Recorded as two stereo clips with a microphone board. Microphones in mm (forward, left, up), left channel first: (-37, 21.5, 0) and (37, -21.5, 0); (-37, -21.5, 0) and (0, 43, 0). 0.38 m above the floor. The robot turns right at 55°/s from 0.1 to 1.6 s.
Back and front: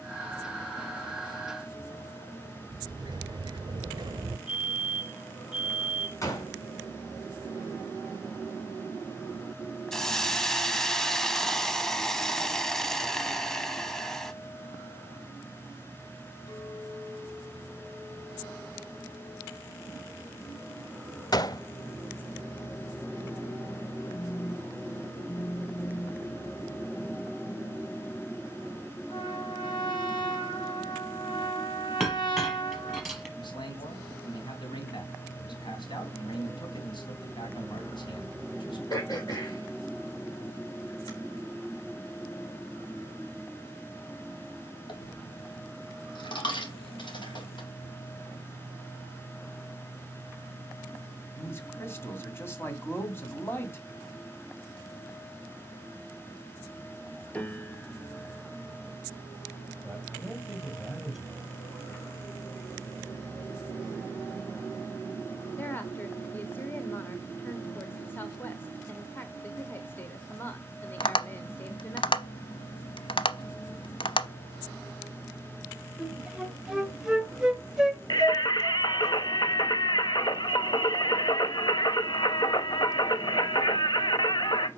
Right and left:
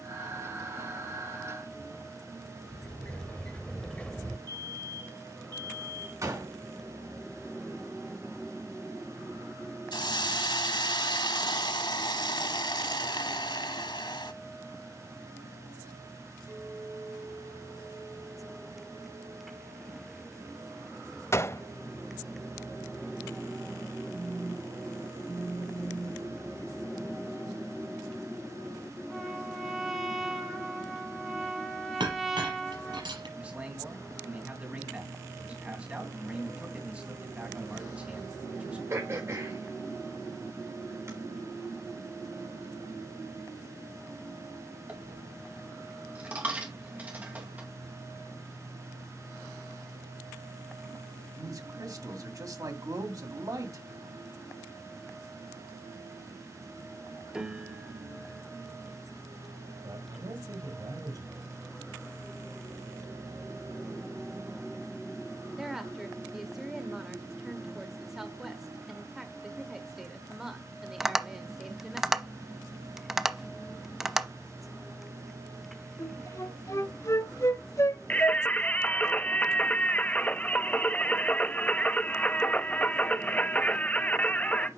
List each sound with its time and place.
2.7 s a sliding door: 50° right, 0.5 m
4.5 s a fire alarm: 55° left, 6 m
6.2 s a gunshot: 100° left, 3.5 m
9.9 s a hiss: 125° right, 1.0 m
16.5 s a clink: 110° left, 4.5 m
21.3 s a gunshot: 175° right, 0.5 m
24.1 s a phone buzzing: 130° left, 0.6 m
29.1 s a trumpet: 150° left, 4.5 m
32.0 s a clink: 60° left, 5 m
33.4 s a man speaking: 130° left, 3 m
38.9 s throat clearing: 110° left, 6 m
44.9 s a dropped coin: 130° left, 3.5 m
51.4 s a man speaking: 90° left, 2 m
57.3 s a piano: 115° left, 1.2 m
59.8 s a man speaking: 60° left, 2 m
65.6 s a woman speaking: 135° left, 1.3 m
71.0 s tapping: 145° left, 0.9 m
76.0 s a flute: 110° right, 1.3 m
78.1 s singing: 170° left, 0.8 m